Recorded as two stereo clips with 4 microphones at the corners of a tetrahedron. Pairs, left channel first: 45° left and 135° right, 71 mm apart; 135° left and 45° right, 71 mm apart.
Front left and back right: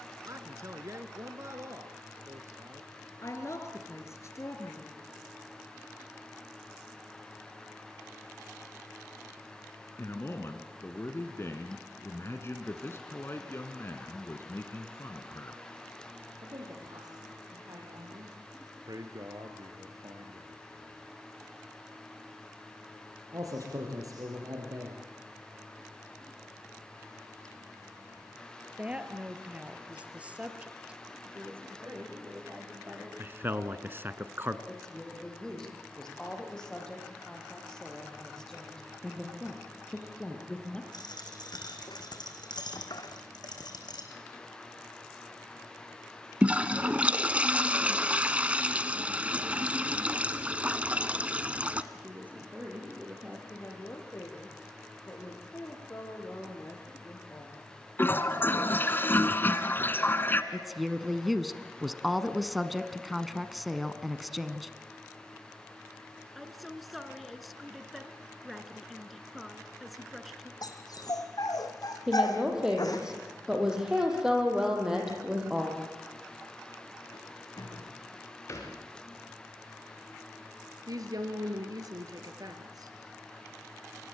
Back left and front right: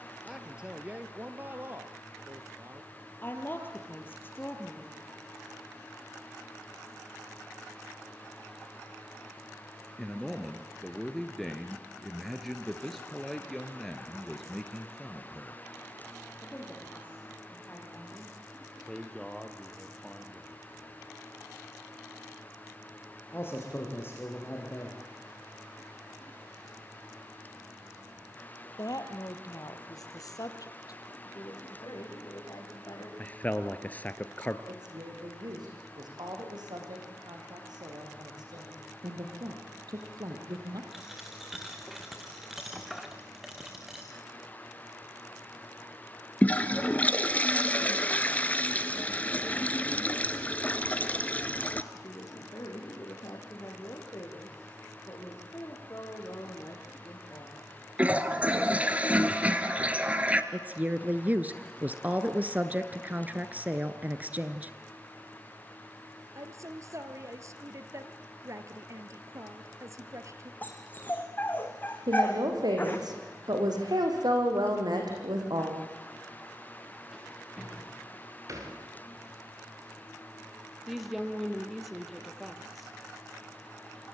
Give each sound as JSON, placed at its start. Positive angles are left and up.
{"t": 0.2, "sound": "a man speaking", "azimuth_deg": -125, "distance_m": 1.7}
{"t": 3.2, "sound": "a woman speaking", "azimuth_deg": 80, "distance_m": 3.0}
{"t": 10.0, "sound": "a man speaking", "azimuth_deg": 50, "distance_m": 2.0}
{"t": 16.4, "sound": "a woman speaking", "azimuth_deg": -155, "distance_m": 6.5}
{"t": 18.9, "sound": "a man speaking", "azimuth_deg": -145, "distance_m": 2.5}
{"t": 23.3, "sound": "a man speaking", "azimuth_deg": -170, "distance_m": 5.0}
{"t": 28.8, "sound": "a woman speaking", "azimuth_deg": 155, "distance_m": 3.0}
{"t": 31.2, "sound": "a woman speaking", "azimuth_deg": 165, "distance_m": 9.0}
{"t": 33.2, "sound": "a man speaking", "azimuth_deg": -175, "distance_m": 1.5}
{"t": 34.7, "sound": "a woman speaking", "azimuth_deg": -35, "distance_m": 7.5}
{"t": 39.0, "sound": "a woman speaking", "azimuth_deg": -30, "distance_m": 4.0}
{"t": 40.9, "sound": "a dropped coin", "azimuth_deg": 40, "distance_m": 3.0}
{"t": 46.4, "sound": "a toilet flushing", "azimuth_deg": 175, "distance_m": 1.2}
{"t": 51.9, "sound": "a woman speaking", "azimuth_deg": 155, "distance_m": 4.5}
{"t": 53.5, "sound": "a woman speaking", "azimuth_deg": 95, "distance_m": 5.0}
{"t": 58.0, "sound": "a toilet flushing", "azimuth_deg": 10, "distance_m": 1.7}
{"t": 60.5, "sound": "a woman speaking", "azimuth_deg": -45, "distance_m": 1.3}
{"t": 66.3, "sound": "a woman speaking", "azimuth_deg": -45, "distance_m": 2.0}
{"t": 70.6, "sound": "a dog barking", "azimuth_deg": 70, "distance_m": 3.0}
{"t": 72.1, "sound": "a woman speaking", "azimuth_deg": -55, "distance_m": 6.5}
{"t": 77.1, "sound": "a rattle", "azimuth_deg": 40, "distance_m": 8.5}
{"t": 78.5, "sound": "a thud", "azimuth_deg": -5, "distance_m": 7.0}
{"t": 80.9, "sound": "a woman speaking", "azimuth_deg": -135, "distance_m": 3.0}